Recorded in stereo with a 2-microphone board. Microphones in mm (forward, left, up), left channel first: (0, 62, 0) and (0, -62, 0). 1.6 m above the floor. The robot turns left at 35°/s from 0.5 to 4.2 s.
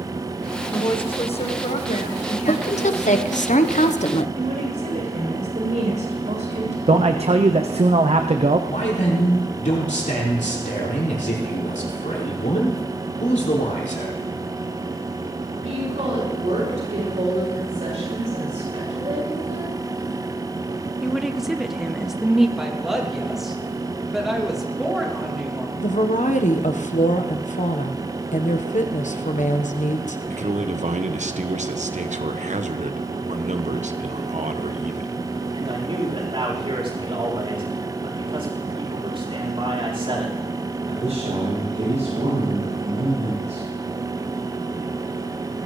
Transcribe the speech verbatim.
Welcome to Thick, stirring constantly. Don't I tell you that soon I'll have to go? Why then, don't stand staring as if you was afraid, woman. Who's the wiser? Do you call it work to get hold of concessions and speculate with them? You would exhibit him as the meat. By blood, yes. But I was born on New York. The variety of flora and fauna and their fitness for man's needs. We can only divine and distinguish that stakes were hazarded or numbers and were odd or even. And I knew that thou hearest me always, but because of the people who stand by, I said it. This shall gaze forward for many minutes.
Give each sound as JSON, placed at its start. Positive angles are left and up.
{"t": 0.7, "sound": "a woman speaking", "azimuth_deg": 145, "distance_m": 1.4}
{"t": 2.5, "sound": "a woman speaking", "azimuth_deg": 120, "distance_m": 0.9}
{"t": 4.3, "sound": "a woman speaking", "side_deg": -70, "distance_m": 8.0}
{"t": 6.9, "sound": "a man speaking", "side_deg": -60, "distance_m": 0.6}
{"t": 8.7, "sound": "a man speaking", "side_deg": 85, "distance_m": 5.0}
{"t": 15.6, "sound": "a woman speaking", "side_deg": -65, "distance_m": 6.0}
{"t": 21.0, "sound": "a woman speaking", "side_deg": 0, "distance_m": 1.0}
{"t": 22.6, "sound": "a woman speaking", "side_deg": 0, "distance_m": 2.5}
{"t": 25.8, "sound": "a woman speaking", "side_deg": 85, "distance_m": 1.2}
{"t": 30.3, "sound": "a man speaking", "side_deg": -75, "distance_m": 1.1}
{"t": 35.5, "sound": "a man speaking", "side_deg": -45, "distance_m": 4.5}
{"t": 40.9, "sound": "a man speaking", "side_deg": -65, "distance_m": 8.0}